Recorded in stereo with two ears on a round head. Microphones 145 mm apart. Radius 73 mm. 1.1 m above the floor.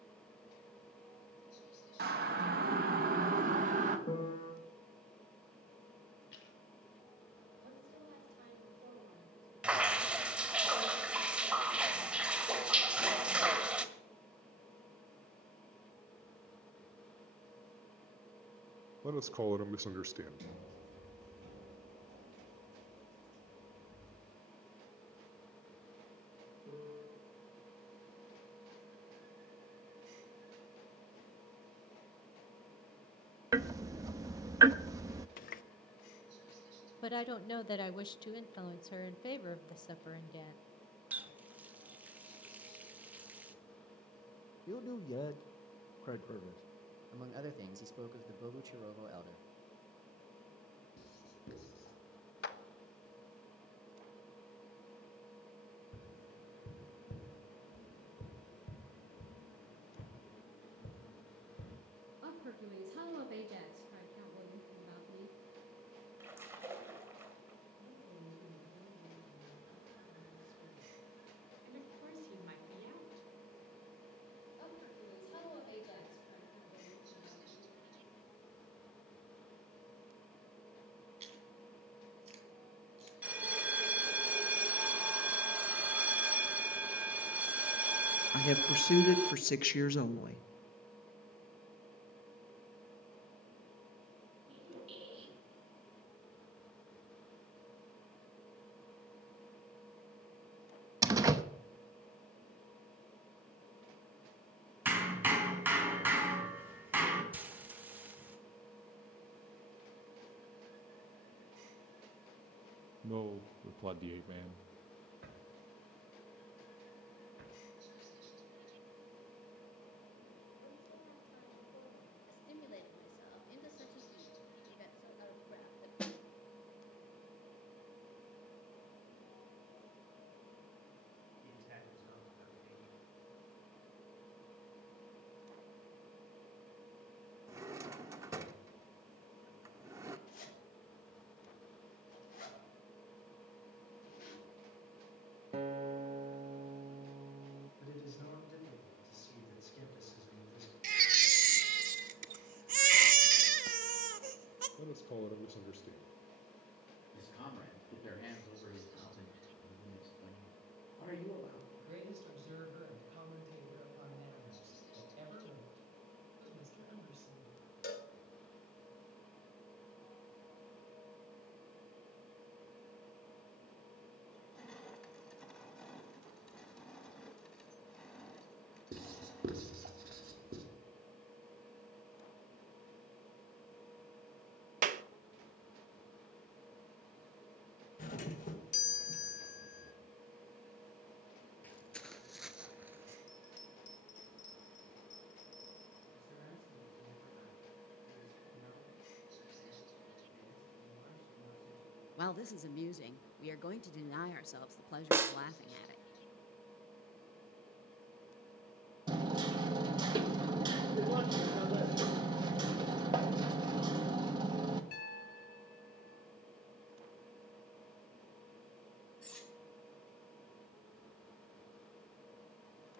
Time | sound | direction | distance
2.0 | a siren | 65° right (ahead or behind) | 2.5 m
4.1 | a piano | 30° left (ahead or behind) | 2.5 m
6.3 | chewing | 80° left | 6.5 m
7.6 | a woman speaking | 60° right (ahead or behind) | 7 m
9.6 | dripping | 10° right (ahead or behind) | 1.4 m
19.0 | a man speaking | 15° right (ahead or behind) | 0.5 m
20.4 | a sliding door | 85° right | 7 m
26.7 | a piano | 30° right (ahead or behind) | 4.5 m
33.5 | ticking | 20° right (ahead or behind) | 0.5 m
35.4 | a running tap | 55° left (ahead or behind) | 0.6 m
37.0 | a woman speaking | 30° left (ahead or behind) | 0.6 m
41.1 | a running tap | 10° right (ahead or behind) | 0.7 m
44.7 | a man speaking | 25° left (ahead or behind) | 0.7 m
47.1 | a man speaking | 25° right (ahead or behind) | 0.9 m
51.0 | writing | 70° left (ahead or behind) | 3.5 m
52.4 | a clap | 70° left (ahead or behind) | 1.2 m
55.9 | tapping | 85° left | 2.5 m
62.2 | a woman speaking | 75° right (ahead or behind) | 1.7 m
66.2 | a splash | 15° right (ahead or behind) | 2.5 m
67.8 | a woman speaking | 55° right (ahead or behind) | 5.5 m
71.7 | a woman speaking | 65° right (ahead or behind) | 3.5 m
74.6 | a woman speaking | 30° left (ahead or behind) | 8 m
81.2 | chewing | 40° right (ahead or behind) | 2.5 m
83.2 | a bell | 10° right (ahead or behind) | 0.6 m
88.3 | a woman speaking | 60° left (ahead or behind) | 0.9 m
94.5 | a squeak | 40° right (ahead or behind) | 5 m
101.0 | a door slam | 20° right (ahead or behind) | 0.8 m
104.8 | hammering | 15° right (ahead or behind) | 3 m
107.3 | frying | 10° right (ahead or behind) | 1.1 m
113.0 | a man speaking | 35° right (ahead or behind) | 0.7 m
115.2 | a drawer | 75° right (ahead or behind) | 3 m
120.6 | a woman speaking | 70° left (ahead or behind) | 6.5 m
122.3 | a woman speaking | 55° left (ahead or behind) | 2 m
126.0 | a snare drum | 5° left (ahead or behind) | 0.9 m
131.4 | a man speaking | 65° right (ahead or behind) | 8 m
137.5 | a drawer | 20° right (ahead or behind) | 1.0 m
140.3 | a zipper | 55° left (ahead or behind) | 4 m
145.5 | a guitar | 40° right (ahead or behind) | 0.5 m
147.8 | a man speaking | 75° left (ahead or behind) | 5.5 m
150.8 | a baby crying | 55° right (ahead or behind) | 0.8 m
154.8 | a man speaking | 45° left (ahead or behind) | 0.9 m
157.1 | a man speaking | 35° left (ahead or behind) | 3 m
161.7 | a woman speaking | 45° right (ahead or behind) | 6.5 m
167.8 | a cowbell | 65° left (ahead or behind) | 1.9 m
174.3 | crushing | 5° left (ahead or behind) | 2.0 m
178.9 | writing | 60° right (ahead or behind) | 2.5 m
184.8 | a clap | 55° right (ahead or behind) | 0.6 m
188.0 | a doorbell | 55° left (ahead or behind) | 1.4 m
191.6 | footsteps | 10° left (ahead or behind) | 1.3 m
193.3 | a bell | 80° left | 3 m
196.1 | a man speaking | 65° right (ahead or behind) | 8.5 m
202.2 | a woman speaking | 65° left (ahead or behind) | 0.5 m
205.1 | a snare drum | 15° right (ahead or behind) | 0.8 m
209.1 | hammering | 30° right (ahead or behind) | 1.3 m
214.9 | a piano | 60° left (ahead or behind) | 1.1 m
219.2 | cutlery clinking | 5° left (ahead or behind) | 5 m